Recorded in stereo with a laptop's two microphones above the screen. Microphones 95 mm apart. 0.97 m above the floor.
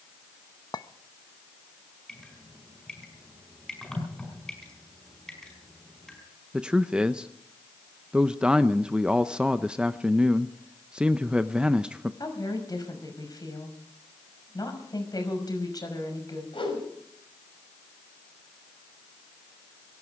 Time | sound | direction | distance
0.7 | a clink | 50° left (ahead or behind) | 0.7 m
2.1 | dripping | 5° left (ahead or behind) | 5 m
6.5 | a man speaking | 10° right (ahead or behind) | 0.6 m
12.2 | a woman speaking | 45° left (ahead or behind) | 5.5 m
16.5 | a whoosh | 70° left (ahead or behind) | 6.5 m